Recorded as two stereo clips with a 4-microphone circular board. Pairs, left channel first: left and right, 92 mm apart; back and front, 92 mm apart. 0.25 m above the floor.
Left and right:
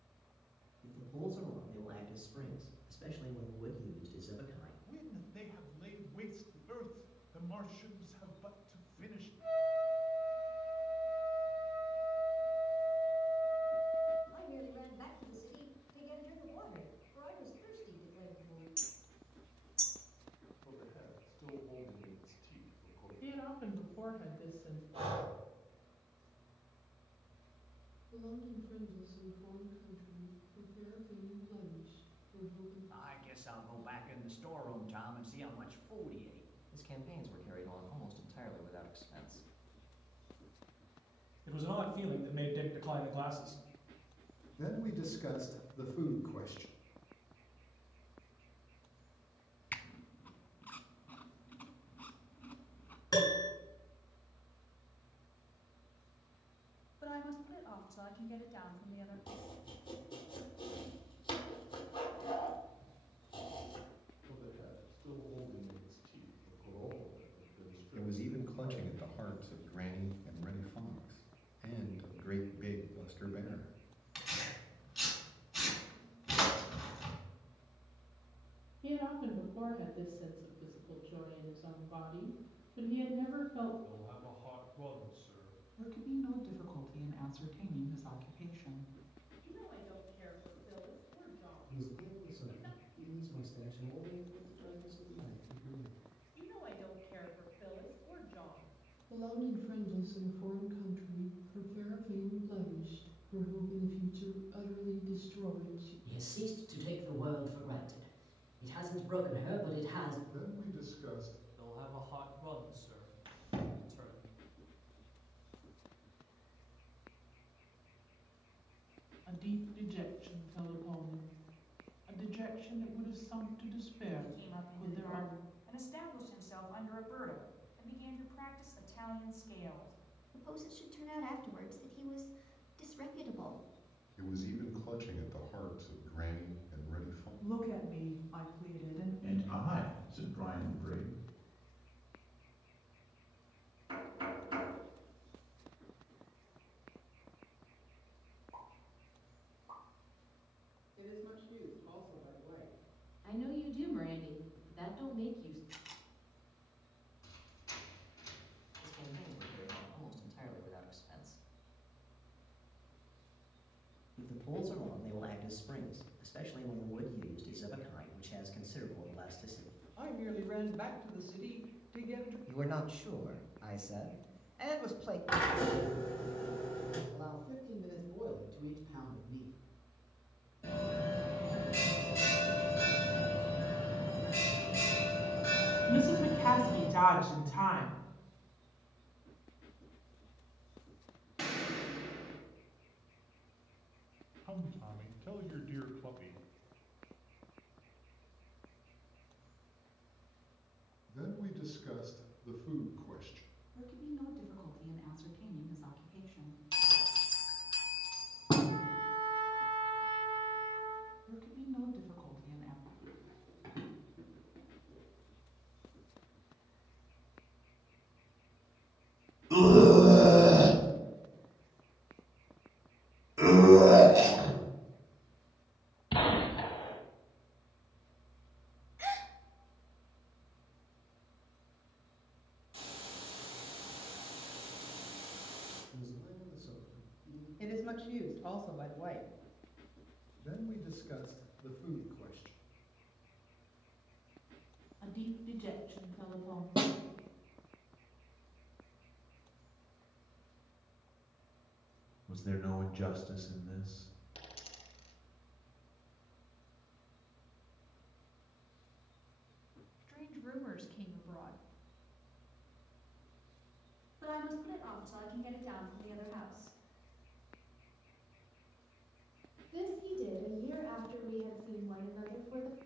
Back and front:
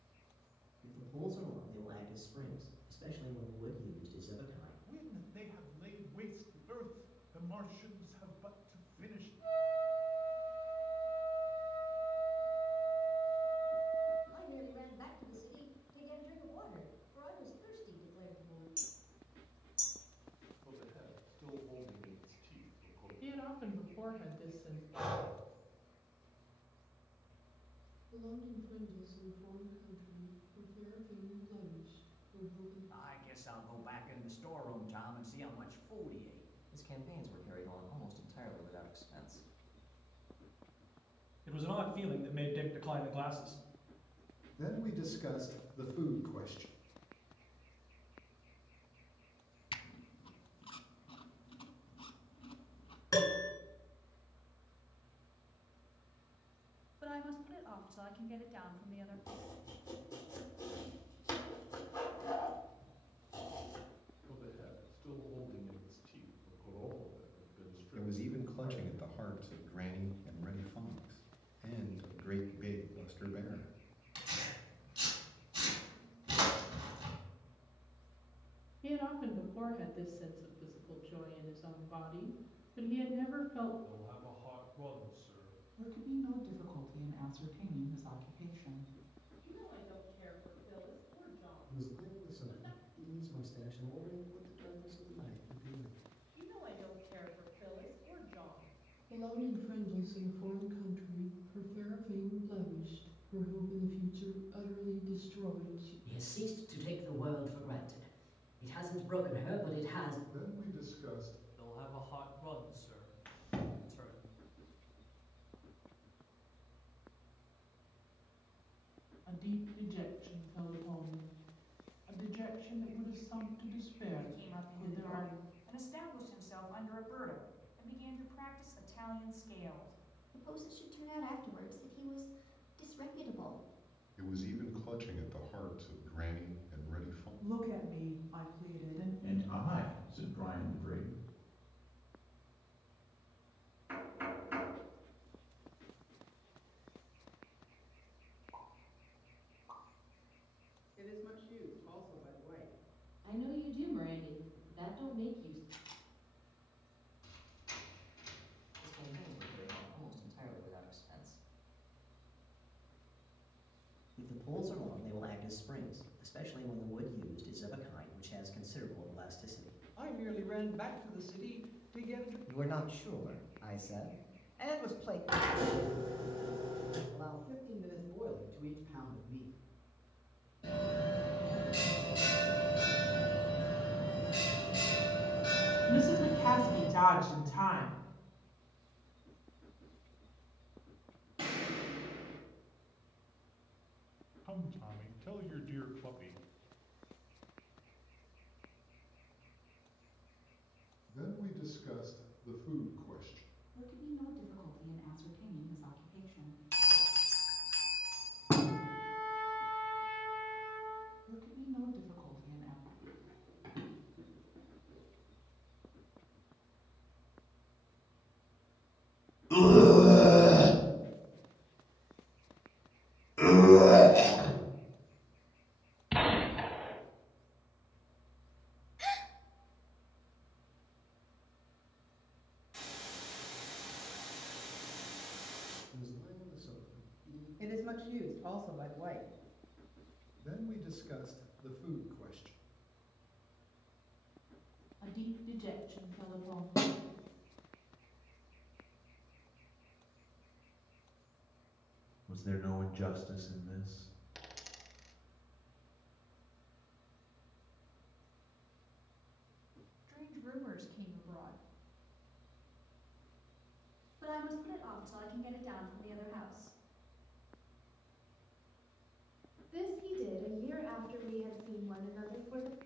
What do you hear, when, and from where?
0.8 s a man speaking: 35° right, 2.5 m; by 4.8 s 5° left, 3.5 m
4.9 s a man speaking: 15° left, 1.0 m
9.4 s a trumpet: 175° right, 2.0 m
14.3 s a woman speaking: 145° left, 2.5 m
18.8 s hammering: 10° left, 1.6 m
20.6 s a man speaking: 60° left, 1.6 m
23.2 s a woman speaking: 115° left, 1.4 m
24.9 s breathing: 85° right, 2.5 m
28.1 s a woman speaking: 20° right, 3.5 m
32.9 s a man speaking: 160° right, 1.3 m
36.7 s a man speaking: 160° left, 1.3 m
41.5 s a man speaking: 70° right, 1.4 m
44.5 s a man speaking: 140° left, 1.6 m
49.7 s a squeak: 160° left, 0.5 m
53.1 s a piano: 135° left, 2 m
57.0 s a woman speaking: 75° left, 1.1 m
59.3 s chopping: 125° left, 1.3 m
64.3 s a man speaking: 105° right, 3 m
68.0 s a man speaking: 135° left, 1.2 m
74.2 s tearing paper: straight ahead, 2.5 m
78.8 s a woman speaking: 95° right, 3.5 m
83.8 s a man speaking: 25° right, 1.2 m
85.8 s a woman speaking: straight ahead, 2.5 m
89.4 s a woman speaking: 165° left, 3.5 m
91.7 s a man speaking: 95° right, 2.5 m
96.3 s a woman speaking: 30° left, 2.0 m
99.1 s a woman speaking: 45° right, 1.2 m
106.0 s a man speaking: 130° right, 3 m
110.3 s a man speaking: 45° right, 2.5 m
111.6 s a man speaking: 130° right, 1.5 m
113.2 s a crack: 110° right, 3 m
119.3 s a woman speaking: 175° right, 2 m
124.2 s a woman speaking: 140° left, 1.7 m
130.3 s a woman speaking: 170° left, 1.6 m
134.2 s a man speaking: 110° left, 1.6 m
137.4 s a woman speaking: 5° right, 2 m
139.2 s a man speaking: straight behind, 2.5 m
143.9 s knocking: 65° right, 3 m
148.5 s a pop: 65° right, 2 m
151.0 s a woman speaking: 105° right, 3.5 m
153.2 s a woman speaking: 5° right, 3.5 m
155.7 s a camera shutter: straight behind, 1.0 m
157.2 s a squeak: 140° left, 1.4 m
158.8 s a man speaking: straight ahead, 2.5 m
164.2 s a man speaking: 155° left, 1.5 m
170.0 s a woman speaking: 125° right, 1.5 m
172.5 s a man speaking: 155° right, 1.0 m
175.3 s a drill: 15° left, 2.5 m
177.1 s a man speaking: 60° right, 2.5 m
180.6 s a bell: 155° left, 3.5 m
185.9 s a woman speaking: 155° left, 2.0 m
191.4 s an explosion: straight ahead, 3 m
194.4 s a man speaking: 105° right, 0.9 m
201.1 s a man speaking: straight behind, 1.5 m
203.8 s a woman speaking: 175° left, 3 m
206.7 s a bell: 120° left, 1.3 m
208.7 s a trumpet: 110° right, 1.3 m
211.3 s a woman speaking: 15° right, 2 m
212.8 s running footsteps: 45° right, 3.5 m; by 215.1 s 20° right, 2.5 m
219.5 s a scream: 130° right, 2 m
226.1 s a gunshot: 85° left, 0.9 m
229.0 s a gasp: 95° right, 0.8 m
232.7 s a hiss: 95° right, 2.5 m
235.9 s a man speaking: 70° right, 1.7 m
237.6 s a woman speaking: 15° left, 1.2 m
240.4 s a man speaking: 70° left, 1.3 m
245.0 s a woman speaking: 155° left, 1.7 m
246.8 s a snare drum: 125° right, 1.5 m
252.3 s a man speaking: 160° left, 1.0 m
254.3 s a dropped coin: 90° left, 0.8 m
260.1 s a woman speaking: 10° left, 1.1 m
264.2 s a woman speaking: 40° right, 2.5 m
269.7 s a woman speaking: 75° right, 3 m